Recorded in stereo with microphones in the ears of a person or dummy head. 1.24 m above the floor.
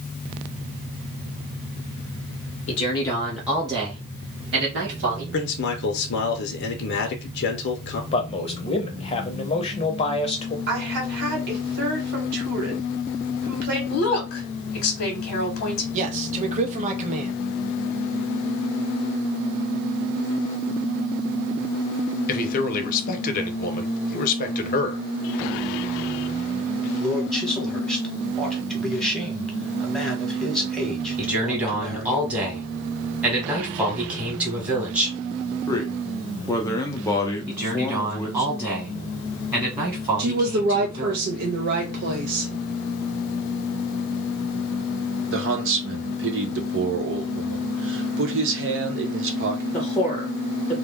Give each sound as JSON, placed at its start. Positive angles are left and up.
{"t": 2.7, "sound": "a man speaking", "side_deg": 35, "distance_m": 0.7}
{"t": 5.3, "sound": "a man speaking", "side_deg": 60, "distance_m": 0.6}
{"t": 8.1, "sound": "a man speaking", "side_deg": 30, "distance_m": 0.6}
{"t": 10.7, "sound": "a woman speaking", "side_deg": -55, "distance_m": 1.4}
{"t": 13.9, "sound": "a woman speaking", "side_deg": 60, "distance_m": 0.8}
{"t": 15.9, "sound": "a man speaking", "side_deg": -40, "distance_m": 0.7}
{"t": 22.3, "sound": "a man speaking", "side_deg": 45, "distance_m": 0.7}
{"t": 27.0, "sound": "a man speaking", "side_deg": 0, "distance_m": 1.2}
{"t": 31.2, "sound": "a man speaking", "side_deg": -10, "distance_m": 1.4}
{"t": 35.7, "sound": "a man speaking", "side_deg": 20, "distance_m": 0.5}
{"t": 37.5, "sound": "a man speaking", "side_deg": -20, "distance_m": 1.2}
{"t": 40.2, "sound": "a woman speaking", "side_deg": -55, "distance_m": 0.6}
{"t": 45.3, "sound": "a man speaking", "side_deg": -60, "distance_m": 0.7}
{"t": 49.7, "sound": "a man speaking", "side_deg": 15, "distance_m": 0.8}